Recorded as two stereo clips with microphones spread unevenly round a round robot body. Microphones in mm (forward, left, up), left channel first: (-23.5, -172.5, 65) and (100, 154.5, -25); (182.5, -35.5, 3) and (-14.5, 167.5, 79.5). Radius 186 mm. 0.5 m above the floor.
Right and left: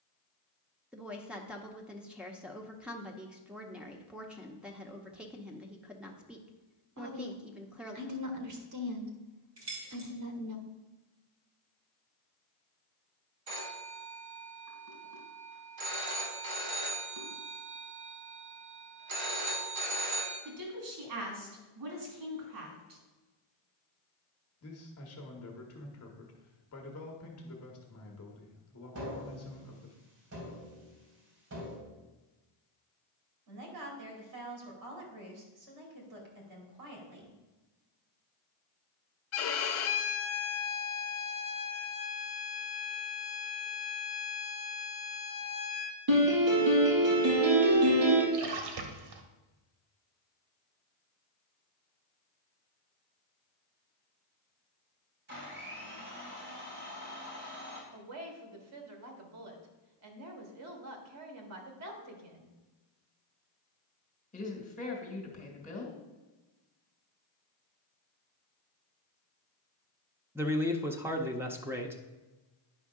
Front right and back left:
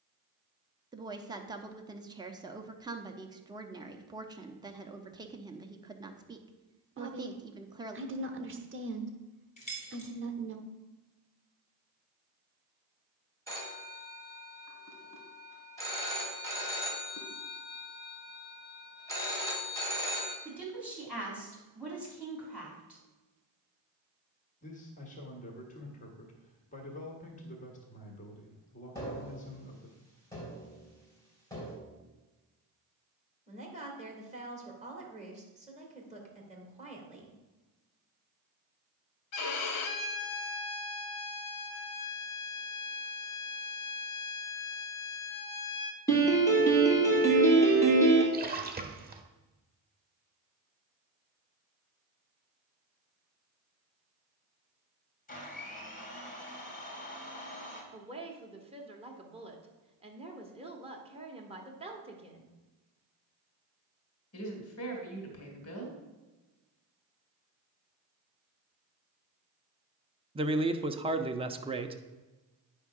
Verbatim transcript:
The boy sat doubled within his chair, so overcome by the extraordinary fortune that had overtaken him that he could not speak, nor oh, think even clearly. I did not understand. I did not know. The Duke of She asked, "What is kingcraft?" This I shall endeavor to interpret by developing to the best of my ability the local mechanism of the... When they got there, the fowls were all at roost, so they could look at them quietly. Away flew the fiddler like a bullet, and there was ill luck carried him by the belt again. It isn't fair for you to pay the bill. The relief was hardly less great.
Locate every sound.
0.9 s a woman speaking: 40° left, 0.8 m
7.0 s a woman speaking: 80° left, 1.4 m
9.6 s keys jangling: 20° left, 3 m
13.5 s a phone ringing: 30° left, 2 m
20.4 s a woman speaking: 45° left, 4 m
24.6 s a man speaking: 65° right, 1.4 m
28.9 s tapping: 25° left, 3.5 m
33.5 s a woman speaking: 60° left, 2.5 m
39.3 s a violin: 55° right, 0.8 m
46.1 s a piano: 35° left, 3 m
48.3 s a splash: 70° left, 1.1 m
55.3 s a blender: 10° left, 2.5 m
57.9 s a woman speaking: 55° left, 1.7 m
64.3 s a woman speaking: 35° right, 2.5 m
70.3 s a man speaking: 50° left, 0.7 m